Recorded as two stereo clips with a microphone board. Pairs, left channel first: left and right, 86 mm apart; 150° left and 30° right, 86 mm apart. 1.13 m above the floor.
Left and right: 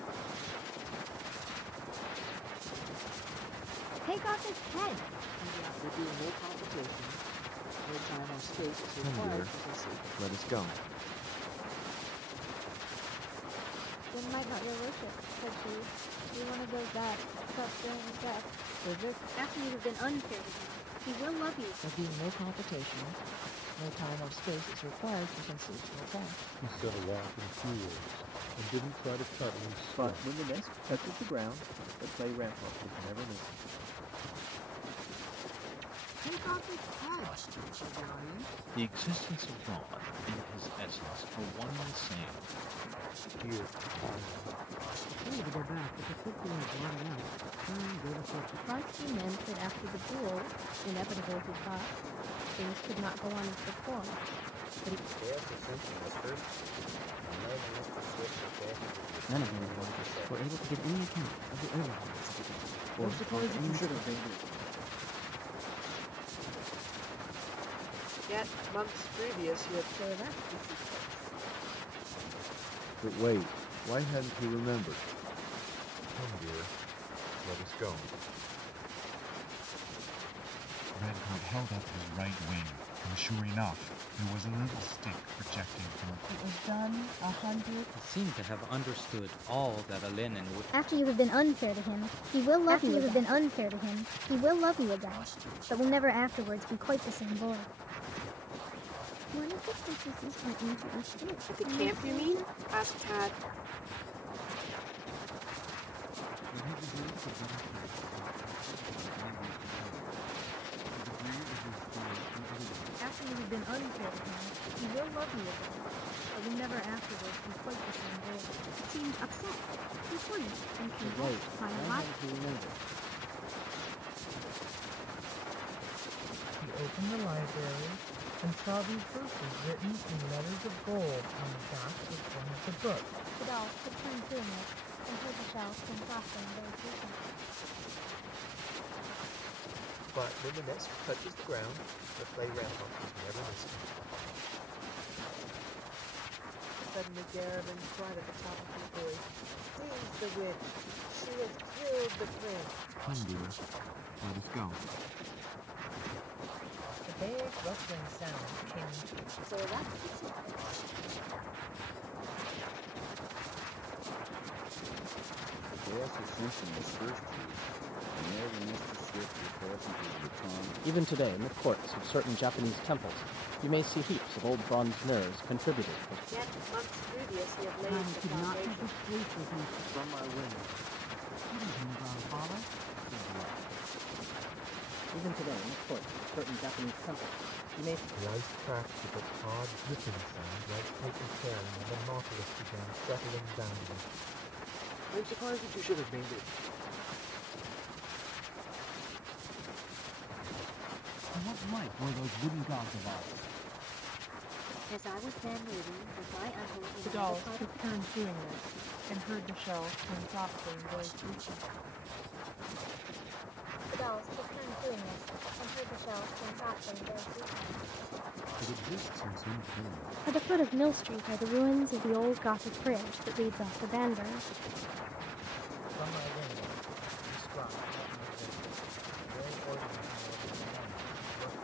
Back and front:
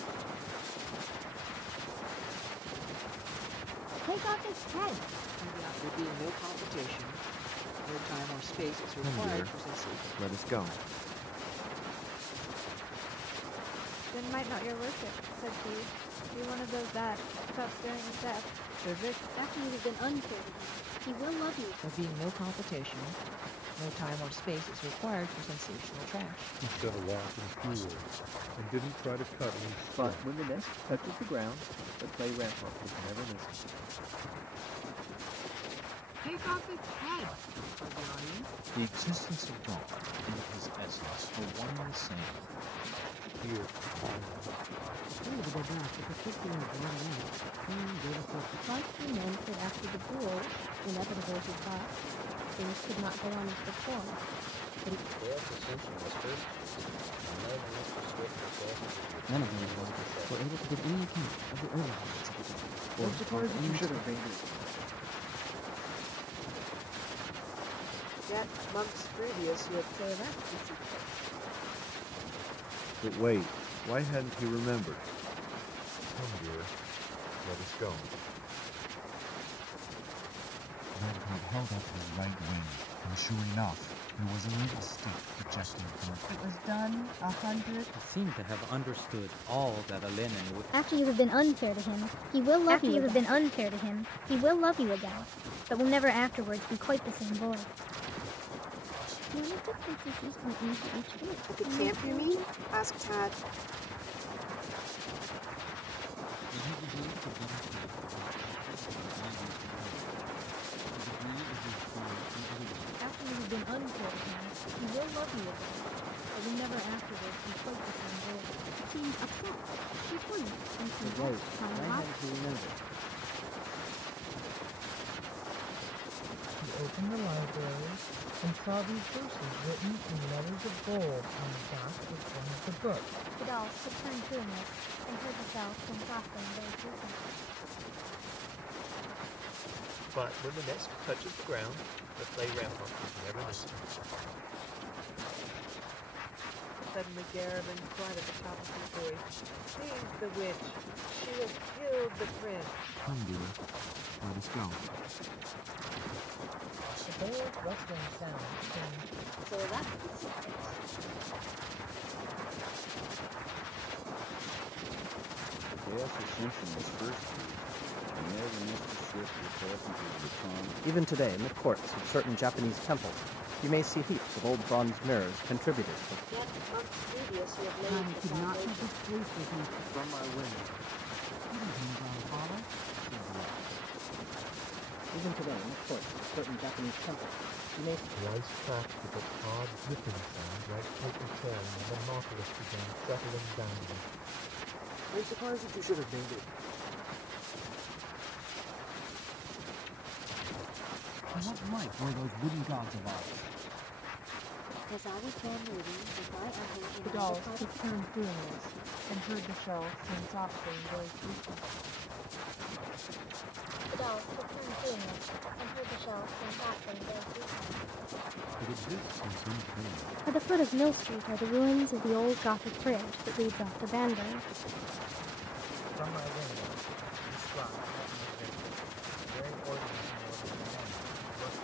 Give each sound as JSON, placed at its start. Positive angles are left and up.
{"t": 4.1, "sound": "a woman speaking", "azimuth_deg": -10}
{"t": 5.8, "sound": "a woman speaking", "azimuth_deg": 55}
{"t": 9.0, "sound": "a man speaking", "azimuth_deg": 100}
{"t": 14.1, "sound": "a woman speaking", "azimuth_deg": 95}
{"t": 19.4, "sound": "a woman speaking", "azimuth_deg": 165}
{"t": 21.8, "sound": "a woman speaking", "azimuth_deg": 70}
{"t": 26.6, "sound": "a man speaking", "azimuth_deg": 95}
{"t": 30.0, "sound": "a man speaking", "azimuth_deg": -70}
{"t": 36.2, "sound": "a woman speaking", "azimuth_deg": 50}
{"t": 38.8, "sound": "a man speaking", "azimuth_deg": 15}
{"t": 43.4, "sound": "a man speaking", "azimuth_deg": 30}
{"t": 45.1, "sound": "a man speaking", "azimuth_deg": 150}
{"t": 48.7, "sound": "a woman speaking", "azimuth_deg": -10}
{"t": 55.1, "sound": "a man speaking", "azimuth_deg": -40}
{"t": 59.3, "sound": "a man speaking", "azimuth_deg": 140}
{"t": 63.0, "sound": "a man speaking", "azimuth_deg": 45}
{"t": 68.3, "sound": "a woman speaking", "azimuth_deg": -170}
{"t": 69.9, "sound": "a woman speaking", "azimuth_deg": -150}
{"t": 73.0, "sound": "a man speaking", "azimuth_deg": 80}
{"t": 76.2, "sound": "a man speaking", "azimuth_deg": -165}
{"t": 81.0, "sound": "a man speaking", "azimuth_deg": -170}
{"t": 86.3, "sound": "a woman speaking", "azimuth_deg": -85}
{"t": 88.0, "sound": "a man speaking", "azimuth_deg": 15}
{"t": 90.7, "sound": "a woman speaking", "azimuth_deg": 125}
{"t": 92.7, "sound": "a woman speaking", "azimuth_deg": -140}
{"t": 99.3, "sound": "a woman speaking", "azimuth_deg": 140}
{"t": 101.5, "sound": "a woman speaking", "azimuth_deg": -160}
{"t": 106.5, "sound": "a man speaking", "azimuth_deg": 135}
{"t": 113.0, "sound": "a woman speaking", "azimuth_deg": -30}
{"t": 118.8, "sound": "a woman speaking", "azimuth_deg": 170}
{"t": 121.0, "sound": "a man speaking", "azimuth_deg": 110}
{"t": 126.5, "sound": "a woman speaking", "azimuth_deg": -30}
{"t": 133.4, "sound": "a woman speaking", "azimuth_deg": 105}
{"t": 140.2, "sound": "a man speaking", "azimuth_deg": 50}
{"t": 146.9, "sound": "a woman speaking", "azimuth_deg": -135}
{"t": 153.0, "sound": "a man speaking", "azimuth_deg": -160}
{"t": 157.1, "sound": "a woman speaking", "azimuth_deg": -5}
{"t": 159.5, "sound": "a woman speaking", "azimuth_deg": -130}
{"t": 165.7, "sound": "a man speaking", "azimuth_deg": 120}
{"t": 170.8, "sound": "a man speaking", "azimuth_deg": 95}
{"t": 176.3, "sound": "a woman speaking", "azimuth_deg": -30}
{"t": 177.9, "sound": "a woman speaking", "azimuth_deg": 30}
{"t": 179.9, "sound": "a man speaking", "azimuth_deg": -150}
{"t": 181.5, "sound": "a man speaking", "azimuth_deg": -20}
{"t": 185.1, "sound": "a man speaking", "azimuth_deg": 155}
{"t": 188.2, "sound": "a man speaking", "azimuth_deg": -40}
{"t": 195.1, "sound": "a man speaking", "azimuth_deg": 15}
{"t": 201.3, "sound": "a man speaking", "azimuth_deg": 30}
{"t": 204.9, "sound": "a woman speaking", "azimuth_deg": 165}
{"t": 207.1, "sound": "a woman speaking", "azimuth_deg": -170}
{"t": 213.9, "sound": "a woman speaking", "azimuth_deg": 135}
{"t": 218.6, "sound": "a man speaking", "azimuth_deg": 40}
{"t": 220.3, "sound": "a woman speaking", "azimuth_deg": -155}
{"t": 226.0, "sound": "a man speaking", "azimuth_deg": 95}